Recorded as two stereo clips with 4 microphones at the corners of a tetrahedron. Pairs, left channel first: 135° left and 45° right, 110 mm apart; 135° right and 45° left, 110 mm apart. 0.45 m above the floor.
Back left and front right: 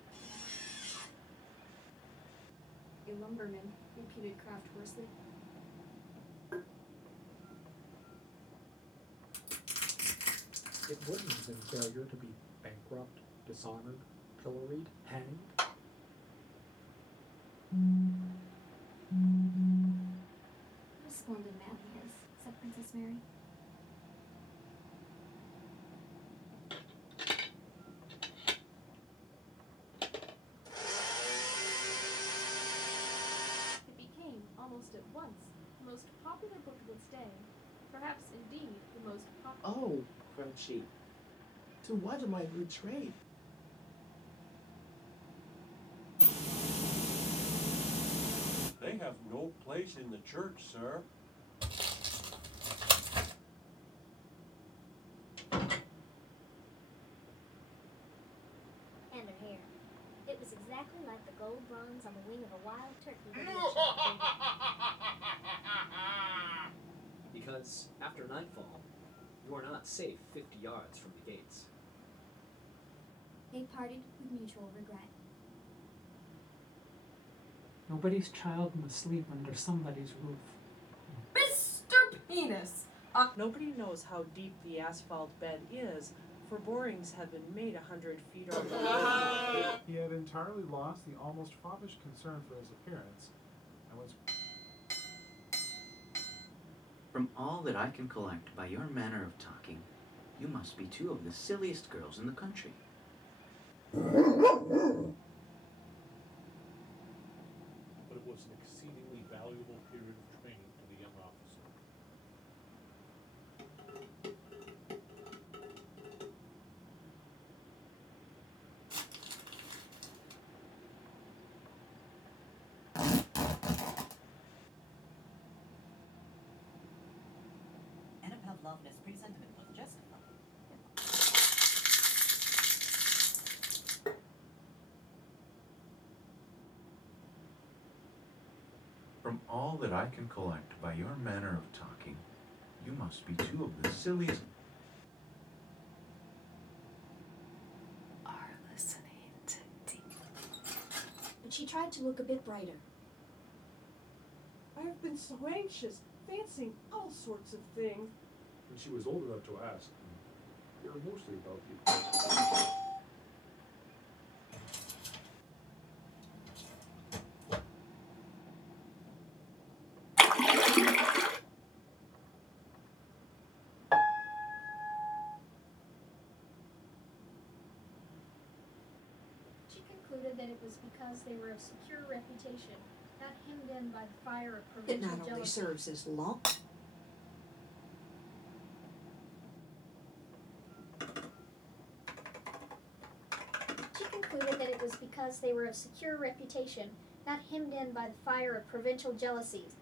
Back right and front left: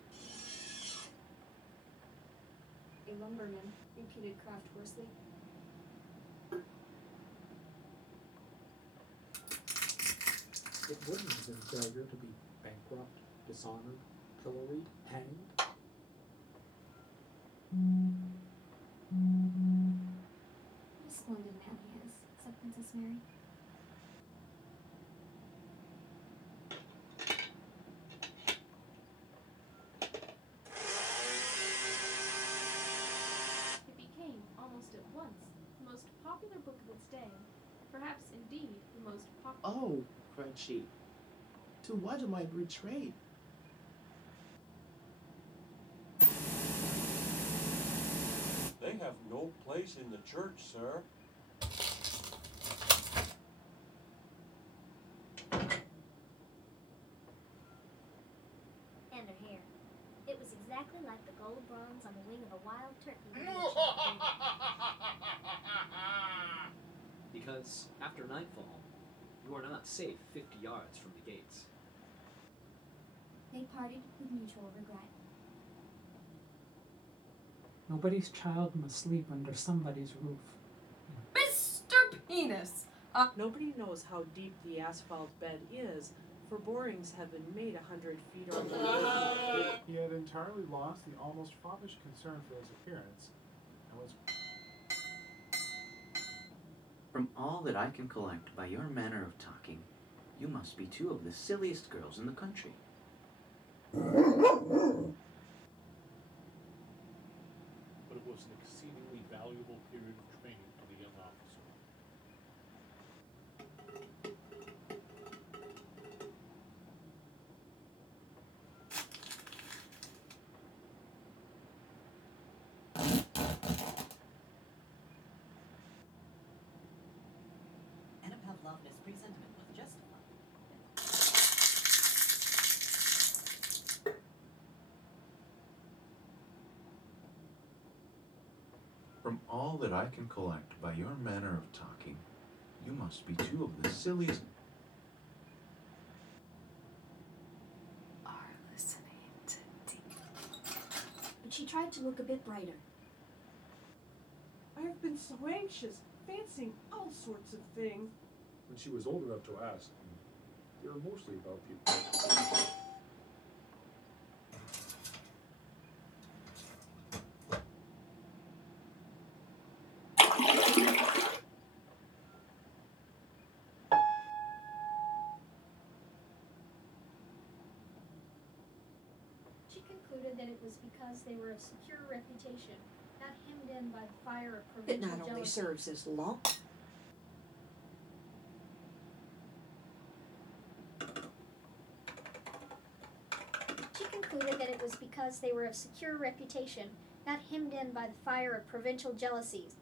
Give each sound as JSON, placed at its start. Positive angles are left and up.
{"t": 0.1, "sound": "a zipper", "azimuth_deg": -145, "distance_m": 1.2}
{"t": 3.1, "sound": "a woman speaking", "azimuth_deg": 80, "distance_m": 1.5}
{"t": 6.5, "sound": "tapping", "azimuth_deg": 25, "distance_m": 0.5}
{"t": 9.3, "sound": "crushing", "azimuth_deg": 165, "distance_m": 1.5}
{"t": 10.9, "sound": "a man speaking", "azimuth_deg": -115, "distance_m": 0.9}
{"t": 15.6, "sound": "a clap", "azimuth_deg": -155, "distance_m": 1.7}
{"t": 17.7, "sound": "a phone buzzing", "azimuth_deg": -120, "distance_m": 1.1}
{"t": 21.0, "sound": "a woman speaking", "azimuth_deg": 60, "distance_m": 1.2}
{"t": 26.7, "sound": "a dropped coin", "azimuth_deg": 100, "distance_m": 0.8}
{"t": 30.6, "sound": "a blender", "azimuth_deg": 110, "distance_m": 0.6}
{"t": 33.9, "sound": "a woman speaking", "azimuth_deg": 160, "distance_m": 1.1}
{"t": 39.6, "sound": "a woman speaking", "azimuth_deg": 135, "distance_m": 0.7}
{"t": 46.2, "sound": "a hiss", "azimuth_deg": 155, "distance_m": 0.7}
{"t": 48.8, "sound": "a man speaking", "azimuth_deg": -155, "distance_m": 1.7}
{"t": 51.6, "sound": "sawing", "azimuth_deg": -5, "distance_m": 0.6}
{"t": 55.4, "sound": "a door slam", "azimuth_deg": 155, "distance_m": 1.3}
{"t": 59.1, "sound": "a woman speaking", "azimuth_deg": 160, "distance_m": 1.2}
{"t": 63.3, "sound": "laughter", "azimuth_deg": -160, "distance_m": 1.8}
{"t": 67.3, "sound": "a man speaking", "azimuth_deg": 155, "distance_m": 0.8}
{"t": 73.5, "sound": "a woman speaking", "azimuth_deg": 40, "distance_m": 1.2}
{"t": 77.9, "sound": "a woman speaking", "azimuth_deg": 25, "distance_m": 1.0}
{"t": 81.3, "sound": "a shout", "azimuth_deg": 130, "distance_m": 0.8}
{"t": 83.3, "sound": "a woman speaking", "azimuth_deg": 90, "distance_m": 1.0}
{"t": 88.5, "sound": "laughter", "azimuth_deg": -140, "distance_m": 1.1}
{"t": 89.9, "sound": "a man speaking", "azimuth_deg": 75, "distance_m": 1.3}
{"t": 94.3, "sound": "a clink", "azimuth_deg": 95, "distance_m": 0.9}
{"t": 97.1, "sound": "a man speaking", "azimuth_deg": -155, "distance_m": 1.2}
{"t": 103.9, "sound": "a dog barking", "azimuth_deg": -175, "distance_m": 1.6}
{"t": 108.1, "sound": "a man speaking", "azimuth_deg": 105, "distance_m": 1.3}
{"t": 113.6, "sound": "dishes clattering", "azimuth_deg": 150, "distance_m": 1.4}
{"t": 118.9, "sound": "crumpling", "azimuth_deg": -60, "distance_m": 1.0}
{"t": 123.0, "sound": "tearing paper", "azimuth_deg": -165, "distance_m": 0.6}
{"t": 128.2, "sound": "a man speaking", "azimuth_deg": -155, "distance_m": 2.0}
{"t": 131.0, "sound": "crumpling", "azimuth_deg": 75, "distance_m": 0.6}
{"t": 134.1, "sound": "tapping", "azimuth_deg": -175, "distance_m": 0.5}
{"t": 139.2, "sound": "a man speaking", "azimuth_deg": -160, "distance_m": 1.8}
{"t": 143.4, "sound": "hammering", "azimuth_deg": -175, "distance_m": 1.6}
{"t": 148.2, "sound": "whispering", "azimuth_deg": -130, "distance_m": 1.2}
{"t": 150.1, "sound": "cutlery clinking", "azimuth_deg": -20, "distance_m": 0.6}
{"t": 151.4, "sound": "a woman speaking", "azimuth_deg": 155, "distance_m": 1.4}
{"t": 154.8, "sound": "a woman speaking", "azimuth_deg": 155, "distance_m": 1.3}
{"t": 158.7, "sound": "a man speaking", "azimuth_deg": 25, "distance_m": 1.1}
{"t": 161.9, "sound": "a doorbell", "azimuth_deg": 175, "distance_m": 1.8}
{"t": 164.5, "sound": "a drawer", "azimuth_deg": 165, "distance_m": 1.9}
{"t": 170.2, "sound": "a splash", "azimuth_deg": -140, "distance_m": 0.5}
{"t": 173.9, "sound": "a piano", "azimuth_deg": 40, "distance_m": 0.6}
{"t": 179.7, "sound": "a woman speaking", "azimuth_deg": 160, "distance_m": 2.0}
{"t": 184.9, "sound": "a woman speaking", "azimuth_deg": 115, "distance_m": 1.1}
{"t": 186.4, "sound": "breaking glass", "azimuth_deg": 55, "distance_m": 0.8}
{"t": 191.0, "sound": "typing on a keyboard", "azimuth_deg": -175, "distance_m": 1.1}
{"t": 193.9, "sound": "a woman speaking", "azimuth_deg": 140, "distance_m": 0.9}